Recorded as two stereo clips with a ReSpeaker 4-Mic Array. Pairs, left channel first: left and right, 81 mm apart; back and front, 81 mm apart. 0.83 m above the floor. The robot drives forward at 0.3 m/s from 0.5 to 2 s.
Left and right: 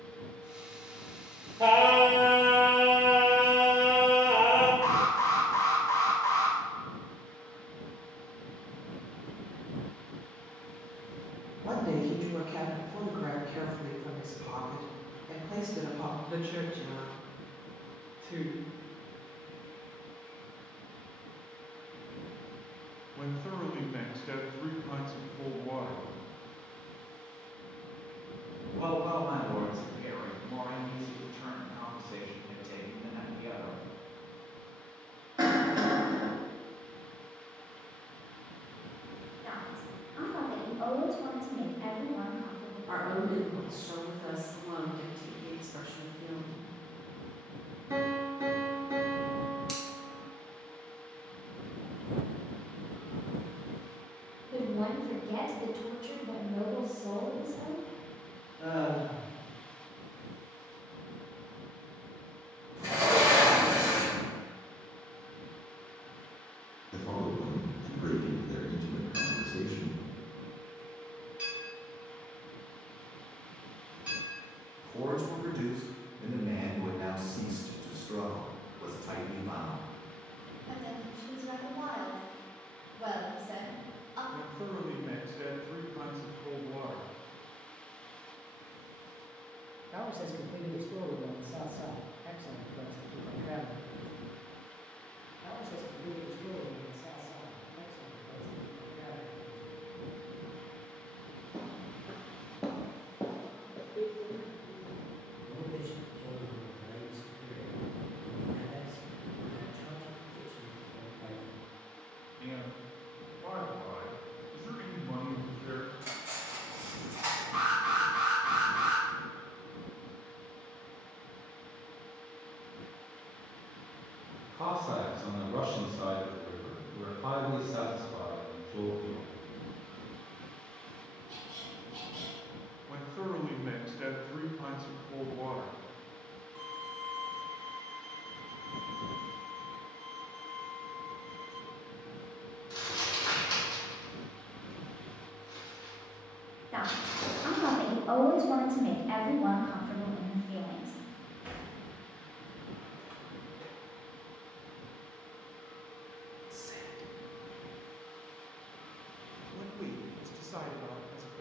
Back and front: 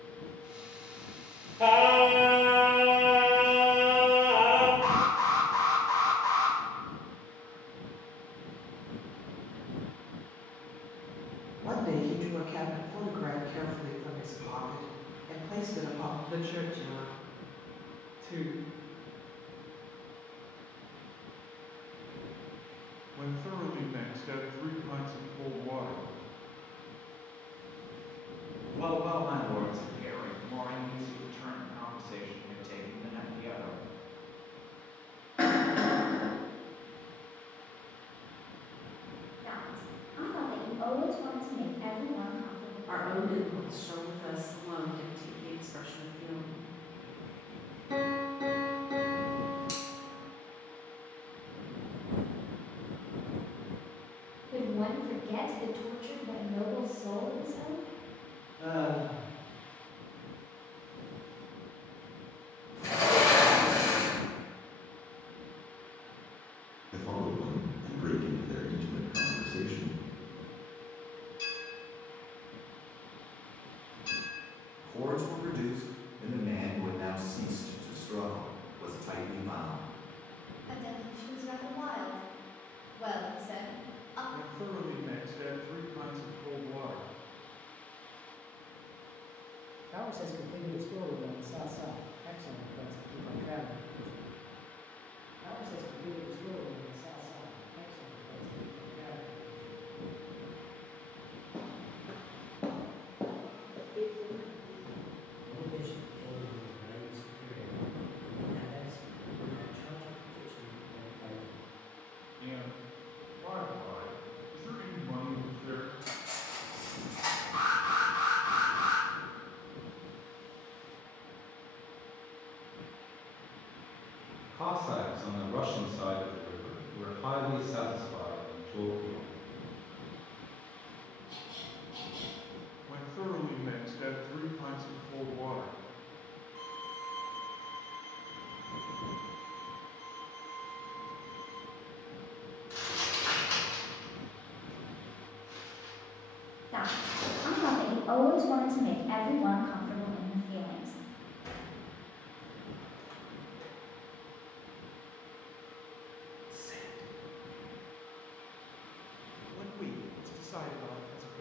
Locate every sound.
1.6 s singing: 60° right, 1.2 m; by 4.7 s 65° right, 1.2 m
4.8 s an alarm: 140° left, 0.7 m
11.6 s a woman speaking: 65° right, 1.3 m
16.3 s a woman speaking: 40° right, 0.9 m
23.2 s a man speaking: 20° left, 0.6 m
28.8 s a woman speaking: 85° right, 1.5 m
35.4 s a cough: 110° right, 0.9 m
39.4 s a woman speaking: 175° right, 1.8 m
42.9 s a woman speaking: 70° right, 1.3 m
47.9 s a piano: 30° right, 0.8 m
49.7 s scissors: 175° left, 1.1 m
54.5 s a woman speaking: 70° right, 1.7 m
58.6 s laughter: 165° right, 1.6 m
62.8 s a sliding door: 135° right, 1.8 m
66.9 s a man speaking: 110° left, 1.1 m
69.1 s a clink: 165° right, 1.8 m
74.8 s a man speaking: 60° right, 0.9 m
80.7 s a woman speaking: 125° right, 1.9 m
84.3 s a man speaking: 40° right, 0.5 m
89.9 s a man speaking: 35° right, 0.6 m
95.4 s a man speaking: 60° left, 0.9 m
101.5 s footsteps: 110° right, 1.1 m; by 105.0 s 95° left, 1.8 m
105.5 s a man speaking: 125° right, 1.4 m
112.4 s a man speaking: 20° right, 0.8 m
116.0 s cutlery clinking: 150° right, 1.9 m
117.5 s an alarm: 170° right, 1.2 m
124.4 s a man speaking: 80° right, 0.8 m
131.3 s a squeak: 165° left, 1.4 m
132.9 s a man speaking: 165° right, 0.6 m
136.6 s a violin: 40° right, 1.4 m
142.7 s crumpling: 120° left, 1.5 m
146.7 s a woman speaking: 165° right, 1.2 m
151.4 s a sliding door: 155° right, 0.7 m
156.5 s whispering: 70° right, 0.6 m
159.5 s a man speaking: 130° right, 0.5 m